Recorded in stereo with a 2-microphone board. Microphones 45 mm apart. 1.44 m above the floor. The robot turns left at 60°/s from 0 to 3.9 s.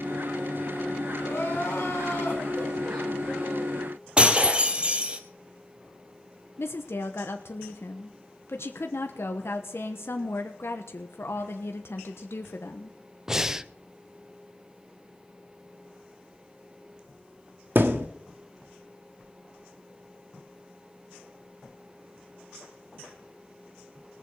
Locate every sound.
1.2 s crying: 110° left, 5 m; by 3.8 s 45° right, 5 m
4.2 s breaking glass: 20° right (ahead or behind), 1.6 m
6.6 s a woman speaking: 65° left (ahead or behind), 1.2 m
13.3 s breathing: 10° right (ahead or behind), 0.5 m
17.8 s a thud: 50° right (ahead or behind), 1.3 m